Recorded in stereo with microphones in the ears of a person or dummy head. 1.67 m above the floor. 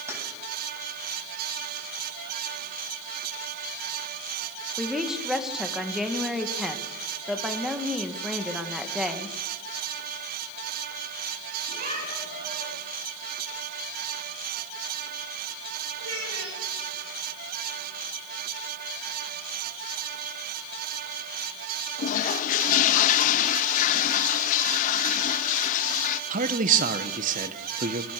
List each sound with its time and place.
0.1 s keys jangling: 10° right (ahead or behind), 8.5 m
4.8 s a woman speaking: 5° right (ahead or behind), 2.0 m
11.7 s a cat meowing: 45° right (ahead or behind), 9.5 m
16.0 s a child speaking: 80° right, 6.5 m
22.0 s a toilet flushing: 50° left (ahead or behind), 0.9 m
26.3 s a man speaking: 40° right (ahead or behind), 1.6 m